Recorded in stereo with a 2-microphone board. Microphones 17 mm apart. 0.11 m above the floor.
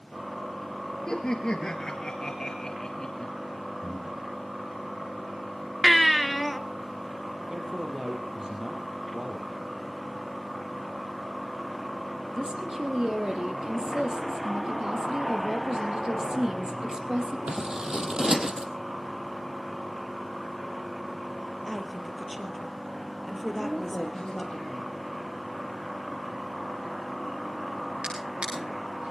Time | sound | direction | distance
1.1 | laughter | 45° left (ahead or behind) | 2 m
3.8 | breathing | 65° right (ahead or behind) | 2 m
5.8 | a baby crying | 5° left (ahead or behind) | 0.6 m
7.5 | a man speaking | 50° right (ahead or behind) | 3 m
12.3 | a woman speaking | 60° right (ahead or behind) | 3.5 m
17.5 | scissors | 65° right (ahead or behind) | 2 m
21.7 | a woman speaking | 15° right (ahead or behind) | 3 m
23.6 | a man speaking | 50° left (ahead or behind) | 3.5 m
28.0 | a drawer | 85° right | 8.5 m